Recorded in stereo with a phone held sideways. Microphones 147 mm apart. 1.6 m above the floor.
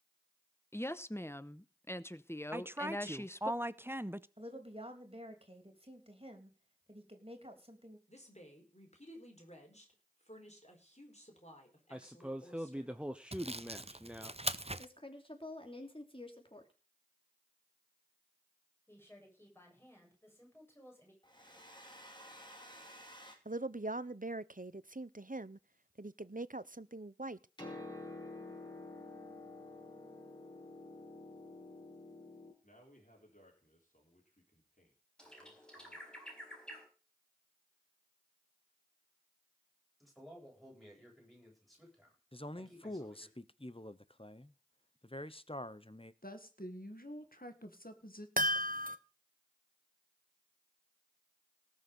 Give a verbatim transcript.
"Yes, ma'am," answered I Theo, and try as she to, spoke all I can, but A little beyond the barricade, it seemed to him that he could make out something. This bay, repeatedly dredged, furnished a huge supply of I excellent suppose he'll be oyster. the whole shooting match now. Is creditable and insincere support. Be sure to keep on hand the simple tools and e- A little beyond the barricade, it seemed to him that he could make out something white. Now we have a darkness on which we can paint. Since the law won't hold me at your convenience in Smithtown. Does only fools speak evil of the clay? The very stars are made. Thus, the usual track of supposition.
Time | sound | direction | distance
0.7 | a woman speaking | 15° left (ahead or behind) | 0.7 m
2.5 | a woman speaking | 15° right (ahead or behind) | 0.6 m
4.4 | a woman speaking | 40° right (ahead or behind) | 3 m
8.1 | a woman speaking | 50° left (ahead or behind) | 4.5 m
11.9 | a man speaking | 10° right (ahead or behind) | 0.8 m
13.3 | sawing | 45° right (ahead or behind) | 0.6 m
14.8 | a woman speaking | 35° left (ahead or behind) | 3 m
18.9 | a woman speaking | 15° left (ahead or behind) | 7.5 m
21.2 | a hair dryer | 35° left (ahead or behind) | 3 m
23.4 | a woman speaking | 70° right (ahead or behind) | 0.6 m
27.6 | a piano | 30° left (ahead or behind) | 4.5 m
32.6 | a man speaking | 65° left (ahead or behind) | 4 m
35.2 | a bird | 5° left (ahead or behind) | 4.5 m
40.0 | a man speaking | centre (ahead or behind) | 9 m
42.3 | a man speaking | 40° left (ahead or behind) | 0.8 m
46.2 | a woman speaking | 90° left | 1.7 m
48.4 | a chime | 70° right (ahead or behind) | 0.9 m